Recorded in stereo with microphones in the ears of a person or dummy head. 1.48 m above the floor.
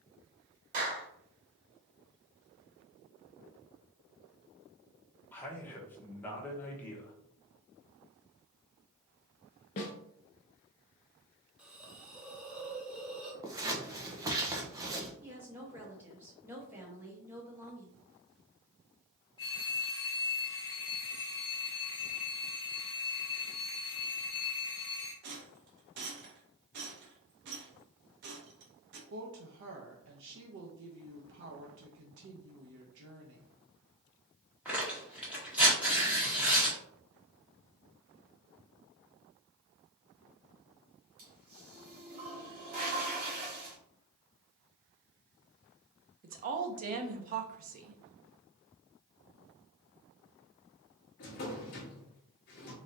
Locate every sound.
0.7 s a clap: 40° right (ahead or behind), 1.6 m
5.3 s a man speaking: 10° left (ahead or behind), 1.2 m
9.8 s a snare drum: 35° left (ahead or behind), 0.7 m
11.6 s a hiss: 5° right (ahead or behind), 0.7 m
13.4 s scissors: 15° right (ahead or behind), 0.8 m
15.2 s a woman speaking: 15° right (ahead or behind), 1.2 m
19.4 s a phone ringing: 25° left (ahead or behind), 1.0 m
25.2 s a rattle: 55° right (ahead or behind), 0.9 m
29.1 s a woman speaking: 70° right (ahead or behind), 0.7 m
34.6 s tearing paper: 5° right (ahead or behind), 1.7 m
41.2 s a toilet flushing: 45° right (ahead or behind), 1.3 m
46.2 s a woman speaking: 45° right (ahead or behind), 0.7 m
51.2 s a drawer: 50° left (ahead or behind), 1.1 m